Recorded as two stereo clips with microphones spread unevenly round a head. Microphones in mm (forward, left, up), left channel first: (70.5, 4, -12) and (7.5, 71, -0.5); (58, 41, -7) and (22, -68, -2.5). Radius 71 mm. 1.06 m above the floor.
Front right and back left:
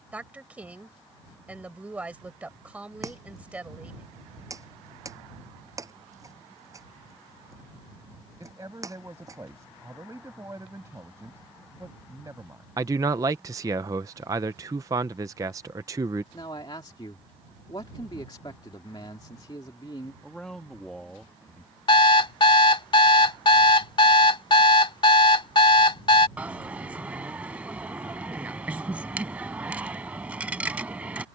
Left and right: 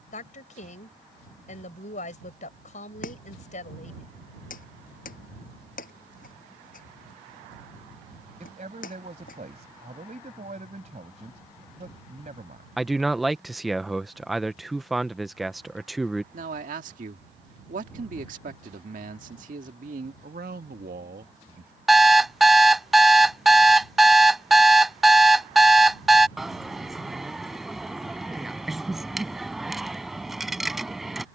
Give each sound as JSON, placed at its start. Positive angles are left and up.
{"t": 0.1, "sound": "a woman speaking", "azimuth_deg": 60}
{"t": 3.0, "sound": "chopping", "azimuth_deg": 80}
{"t": 8.4, "sound": "a man speaking", "azimuth_deg": -155}
{"t": 12.8, "sound": "a man speaking", "azimuth_deg": 160}
{"t": 16.3, "sound": "a man speaking", "azimuth_deg": -110}
{"t": 20.2, "sound": "a man speaking", "azimuth_deg": -135}
{"t": 21.9, "sound": "an alarm clock", "azimuth_deg": -20}
{"t": 26.4, "sound": "a dropped coin", "azimuth_deg": 170}